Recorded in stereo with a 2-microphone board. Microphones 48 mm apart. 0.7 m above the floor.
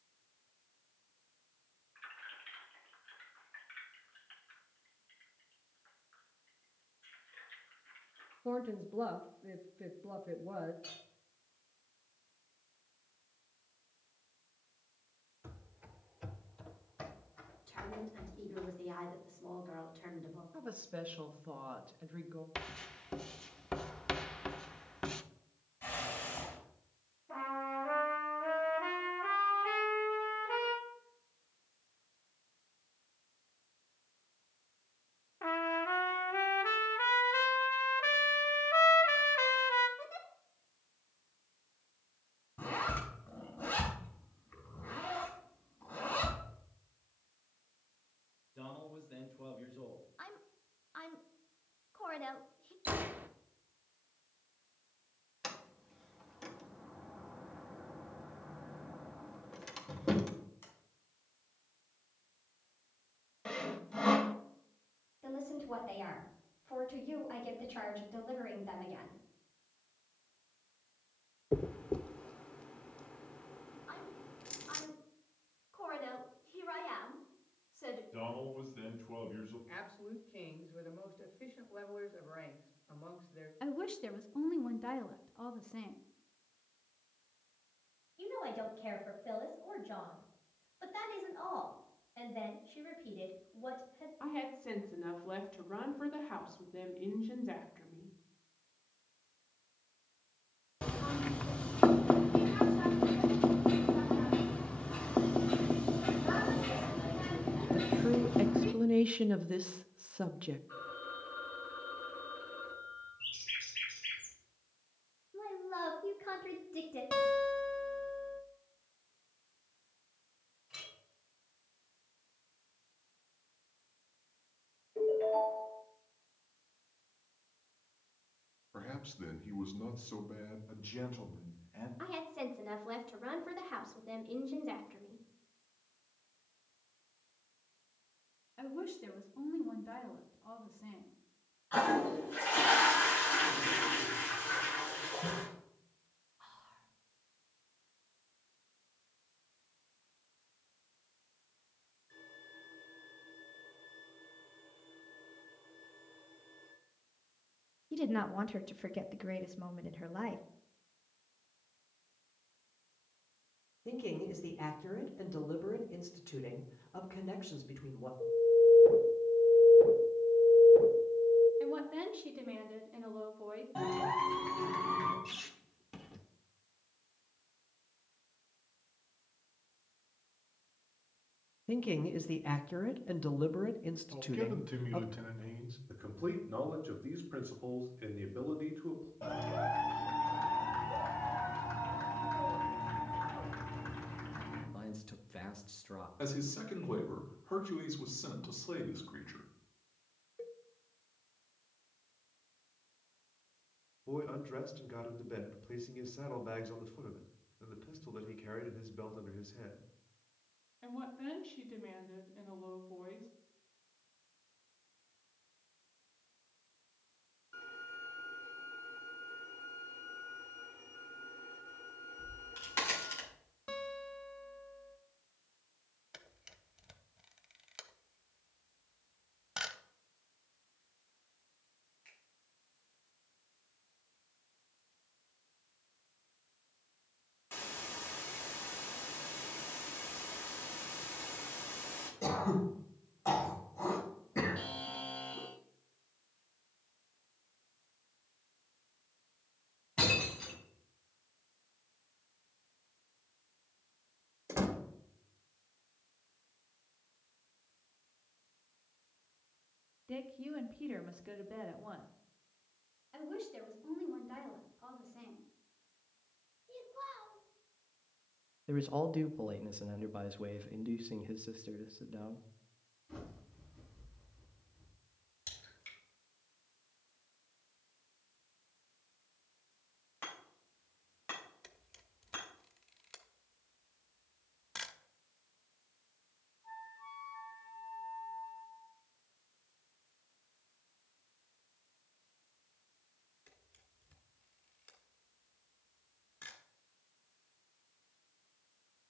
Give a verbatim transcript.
Thornton's Bluff, if, if Bluff it was. Determined and eager was the eye that the small girl turned above. Have a special thought and regard. Donald was then twelve years old. I'm... I'm... Coronel. He... To listen to what they are, for to you I give the charge of delivering them again. I'm... I'm... Coronel, here I am, said... Donald was then twelve years old. Absolute kings were the most efficient levelers of ranks amongst their... I wish there was only one dialect, all the same. You know I don't care for Phyllis or John. But that isn't all. And then she repeated what had... I had sense enough left to run for the house with them Injuns after me. True explanation of this subject. My love, you contradict it. Perhaps then he was not so bad a gentleman, and I had sense enough left to run for the house with them Injuns after me. I wish there was only one dialect, all the same. He did not want her to forget the greatest moment in her life. Thinking is the accurate and deliberate instituting of connections between what... And what then? She demanded in a low voice. Thinking is the accurate and deliberate instituting... Given to me, of... Lieutenant Haynes, the complete knowledge of these principles and the ability to apply... Lions took vast strides. As his second labor, Hercules was sent to slay this creature. Boy undressed and got into bed, placing his saddlebags on the foot of it, and the pistol that he carried in his belt under his head. And what then? She demanded in a low voice. Dick, you and Peter must go to bed at once. I wish there was only one dialect, all the same. Wow. There was all due politeness in Enderby's way of inducing his sister to sit down.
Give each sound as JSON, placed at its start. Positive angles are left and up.
{"t": 1.9, "sound": "keys jangling", "side_deg": 10, "distance_m": 5.0}
{"t": 8.4, "sound": "a woman speaking", "side_deg": -35, "distance_m": 0.7}
{"t": 10.8, "sound": "a clink", "side_deg": 30, "distance_m": 4.0}
{"t": 15.4, "sound": "running footsteps", "side_deg": -60, "distance_m": 1.2}
{"t": 17.7, "sound": "a woman speaking", "side_deg": 20, "distance_m": 6.0}
{"t": 20.5, "sound": "a woman speaking", "side_deg": -30, "distance_m": 1.0}
{"t": 22.6, "sound": "writing", "side_deg": 15, "distance_m": 0.6}
{"t": 25.8, "sound": "a whoosh", "side_deg": 50, "distance_m": 3.5}
{"t": 27.3, "sound": "a trumpet", "side_deg": 45, "distance_m": 5.0}
{"t": 35.4, "sound": "a trumpet", "side_deg": 70, "distance_m": 0.7}
{"t": 40.0, "sound": "a giggle", "side_deg": 70, "distance_m": 1.3}
{"t": 42.6, "sound": "a zipper", "side_deg": 50, "distance_m": 3.0}
{"t": 48.5, "sound": "a man speaking", "side_deg": 25, "distance_m": 3.0}
{"t": 50.2, "sound": "a woman speaking", "side_deg": 25, "distance_m": 0.8}
{"t": 52.9, "sound": "a gunshot", "side_deg": -40, "distance_m": 0.7}
{"t": 55.4, "sound": "a sliding door", "side_deg": 10, "distance_m": 1.4}
{"t": 60.6, "sound": "a sliding door", "side_deg": 55, "distance_m": 2.5}
{"t": 63.5, "sound": "sawing", "side_deg": 20, "distance_m": 0.8}
{"t": 65.2, "sound": "a woman speaking", "side_deg": 40, "distance_m": 4.5}
{"t": 71.5, "sound": "a dropped coin", "side_deg": 25, "distance_m": 0.5}
{"t": 73.9, "sound": "a woman speaking", "side_deg": 60, "distance_m": 2.5}
{"t": 78.1, "sound": "a man speaking", "side_deg": 30, "distance_m": 4.0}
{"t": 79.7, "sound": "a man speaking", "side_deg": 35, "distance_m": 1.7}
{"t": 83.6, "sound": "a woman speaking", "side_deg": 15, "distance_m": 0.6}
{"t": 88.2, "sound": "a woman speaking", "side_deg": 65, "distance_m": 4.5}
{"t": 94.2, "sound": "a woman speaking", "side_deg": 20, "distance_m": 1.4}
{"t": 100.8, "sound": "knocking", "side_deg": 25, "distance_m": 0.7}
{"t": 107.7, "sound": "a woman speaking", "side_deg": -25, "distance_m": 0.5}
{"t": 110.7, "sound": "a phone ringing", "side_deg": 50, "distance_m": 5.5}
{"t": 113.2, "sound": "a bird", "side_deg": 30, "distance_m": 3.5}
{"t": 115.3, "sound": "a woman speaking", "side_deg": 55, "distance_m": 1.3}
{"t": 117.1, "sound": "a guitar", "side_deg": 20, "distance_m": 1.1}
{"t": 120.7, "sound": "a clink", "side_deg": -5, "distance_m": 3.5}
{"t": 125.0, "sound": "a ringtone", "side_deg": 25, "distance_m": 6.0}
{"t": 128.7, "sound": "a man speaking", "side_deg": 35, "distance_m": 1.3}
{"t": 130.7, "sound": "a man speaking", "side_deg": 45, "distance_m": 1.4}
{"t": 132.0, "sound": "a woman speaking", "side_deg": 0, "distance_m": 2.0}
{"t": 138.6, "sound": "a woman speaking", "side_deg": 55, "distance_m": 2.0}
{"t": 141.7, "sound": "a toilet flushing", "side_deg": 45, "distance_m": 3.5}
{"t": 146.4, "sound": "whispering", "side_deg": 0, "distance_m": 3.0}
{"t": 152.1, "sound": "a violin", "side_deg": 45, "distance_m": 5.5}
{"t": 157.9, "sound": "a woman speaking", "side_deg": 5, "distance_m": 0.5}
{"t": 163.8, "sound": "a man speaking", "side_deg": 70, "distance_m": 2.0}
{"t": 168.2, "sound": "an alarm", "side_deg": 65, "distance_m": 4.0}
{"t": 171.6, "sound": "a woman speaking", "side_deg": -30, "distance_m": 1.7}
{"t": 173.8, "sound": "a clap", "side_deg": 15, "distance_m": 4.0}
{"t": 175.2, "sound": "a squeak", "side_deg": 0, "distance_m": 0.9}
{"t": 181.7, "sound": "a man speaking", "side_deg": 30, "distance_m": 0.7}
{"t": 184.1, "sound": "a man speaking", "side_deg": -25, "distance_m": 1.4}
{"t": 185.9, "sound": "a man speaking", "side_deg": -45, "distance_m": 1.9}
{"t": 189.2, "sound": "a clap", "side_deg": 80, "distance_m": 4.0}
{"t": 194.7, "sound": "a man speaking", "side_deg": 15, "distance_m": 0.7}
{"t": 196.2, "sound": "a man speaking", "side_deg": 60, "distance_m": 2.5}
{"t": 200.4, "sound": "a cowbell", "side_deg": 50, "distance_m": 0.9}
{"t": 204.1, "sound": "a man speaking", "side_deg": 30, "distance_m": 1.6}
{"t": 210.8, "sound": "a woman speaking", "side_deg": 15, "distance_m": 1.5}
{"t": 217.5, "sound": "a violin", "side_deg": 70, "distance_m": 1.6}
{"t": 222.2, "sound": "a crack", "side_deg": 60, "distance_m": 3.0}
{"t": 223.7, "sound": "a guitar", "side_deg": 30, "distance_m": 0.8}
{"t": 226.1, "sound": "a camera shutter", "side_deg": -15, "distance_m": 0.7}
{"t": 232.1, "sound": "a finger snap", "side_deg": 25, "distance_m": 5.0}
{"t": 237.5, "sound": "a hiss", "side_deg": 50, "distance_m": 1.6}
{"t": 242.2, "sound": "throat clearing", "side_deg": 75, "distance_m": 3.0}
{"t": 244.6, "sound": "a buzzer", "side_deg": 35, "distance_m": 1.0}
{"t": 250.0, "sound": "breaking glass", "side_deg": 20, "distance_m": 3.5}
{"t": 254.5, "sound": "a door slam", "side_deg": -80, "distance_m": 1.5}
{"t": 260.1, "sound": "a woman speaking", "side_deg": -25, "distance_m": 1.0}
{"t": 263.1, "sound": "a woman speaking", "side_deg": 0, "distance_m": 3.0}
{"t": 266.7, "sound": "a child speaking", "side_deg": -5, "distance_m": 3.0}
{"t": 268.7, "sound": "a man speaking", "side_deg": -30, "distance_m": 0.6}
{"t": 273.1, "sound": "a bird", "side_deg": 15, "distance_m": 4.5}
{"t": 275.5, "sound": "a crack", "side_deg": 65, "distance_m": 3.5}
{"t": 280.2, "sound": "hammering", "side_deg": 50, "distance_m": 3.5}
{"t": 281.6, "sound": "a camera shutter", "side_deg": 15, "distance_m": 0.8}
{"t": 286.6, "sound": "a flute", "side_deg": 55, "distance_m": 6.0}
{"t": 293.5, "sound": "a camera shutter", "side_deg": 40, "distance_m": 1.6}